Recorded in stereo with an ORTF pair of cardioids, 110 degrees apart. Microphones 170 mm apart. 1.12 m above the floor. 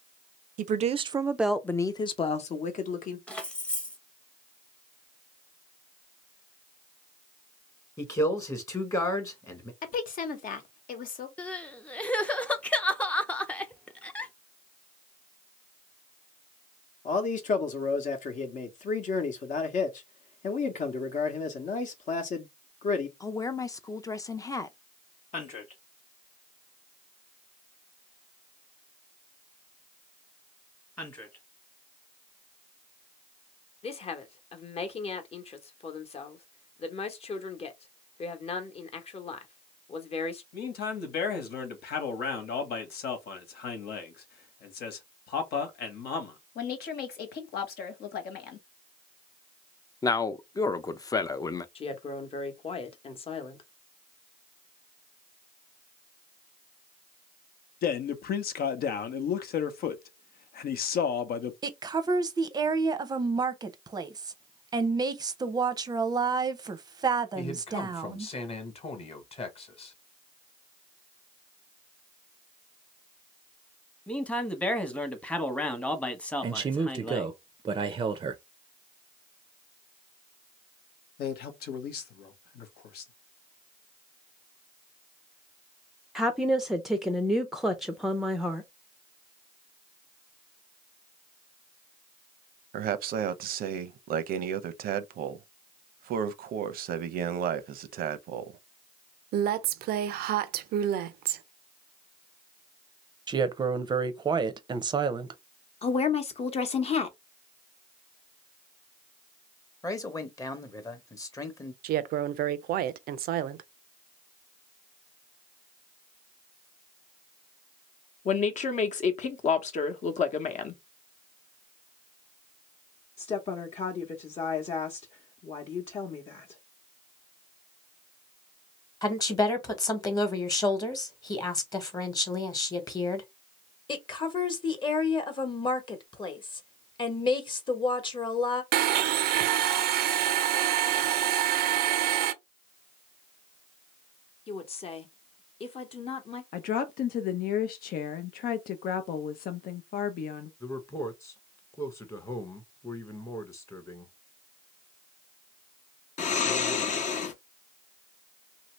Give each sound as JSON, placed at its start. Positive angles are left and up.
{"t": 0.6, "sound": "a woman speaking", "azimuth_deg": -55, "distance_m": 0.6}
{"t": 3.3, "sound": "keys jangling", "azimuth_deg": 5, "distance_m": 0.8}
{"t": 8.0, "sound": "a man speaking", "azimuth_deg": 20, "distance_m": 1.3}
{"t": 9.8, "sound": "a woman speaking", "azimuth_deg": 55, "distance_m": 1.1}
{"t": 11.4, "sound": "crying", "azimuth_deg": 10, "distance_m": 0.5}
{"t": 17.1, "sound": "a man speaking", "azimuth_deg": 50, "distance_m": 0.9}
{"t": 23.2, "sound": "a woman speaking", "azimuth_deg": 20, "distance_m": 0.6}
{"t": 25.3, "sound": "a man speaking", "azimuth_deg": 40, "distance_m": 0.8}
{"t": 31.0, "sound": "a man speaking", "azimuth_deg": 20, "distance_m": 1.4}
{"t": 33.8, "sound": "a woman speaking", "azimuth_deg": 35, "distance_m": 1.0}
{"t": 40.5, "sound": "a man speaking", "azimuth_deg": 70, "distance_m": 1.3}
{"t": 46.5, "sound": "a woman speaking", "azimuth_deg": 70, "distance_m": 1.3}
{"t": 50.0, "sound": "a man speaking", "azimuth_deg": 20, "distance_m": 0.5}
{"t": 51.8, "sound": "a woman speaking", "azimuth_deg": 35, "distance_m": 0.9}
{"t": 57.8, "sound": "a man speaking", "azimuth_deg": 65, "distance_m": 0.8}
{"t": 61.6, "sound": "a woman speaking", "azimuth_deg": -25, "distance_m": 0.7}
{"t": 67.3, "sound": "a man speaking", "azimuth_deg": 35, "distance_m": 1.3}
{"t": 74.1, "sound": "a man speaking", "azimuth_deg": 5, "distance_m": 1.0}
{"t": 76.4, "sound": "a man speaking", "azimuth_deg": -25, "distance_m": 0.5}
{"t": 81.2, "sound": "a man speaking", "azimuth_deg": 70, "distance_m": 1.3}
{"t": 86.2, "sound": "a woman speaking", "azimuth_deg": 0, "distance_m": 0.6}
{"t": 92.7, "sound": "a man speaking", "azimuth_deg": -60, "distance_m": 0.7}
{"t": 99.3, "sound": "a woman speaking", "azimuth_deg": -70, "distance_m": 0.6}
{"t": 103.3, "sound": "a woman speaking", "azimuth_deg": -25, "distance_m": 0.6}
{"t": 105.8, "sound": "a woman speaking", "azimuth_deg": 35, "distance_m": 0.9}
{"t": 109.8, "sound": "a man speaking", "azimuth_deg": 20, "distance_m": 0.9}
{"t": 111.8, "sound": "a woman speaking", "azimuth_deg": -70, "distance_m": 0.6}
{"t": 118.2, "sound": "a woman speaking", "azimuth_deg": 45, "distance_m": 0.9}
{"t": 123.2, "sound": "a woman speaking", "azimuth_deg": 35, "distance_m": 0.9}
{"t": 129.0, "sound": "a woman speaking", "azimuth_deg": 20, "distance_m": 1.2}
{"t": 133.9, "sound": "a woman speaking", "azimuth_deg": 30, "distance_m": 1.1}
{"t": 138.7, "sound": "a blender", "azimuth_deg": -70, "distance_m": 0.6}
{"t": 144.5, "sound": "a woman speaking", "azimuth_deg": 35, "distance_m": 1.0}
{"t": 146.5, "sound": "a woman speaking", "azimuth_deg": 60, "distance_m": 0.6}
{"t": 150.6, "sound": "a man speaking", "azimuth_deg": 15, "distance_m": 1.3}
{"t": 156.2, "sound": "snoring", "azimuth_deg": 45, "distance_m": 0.9}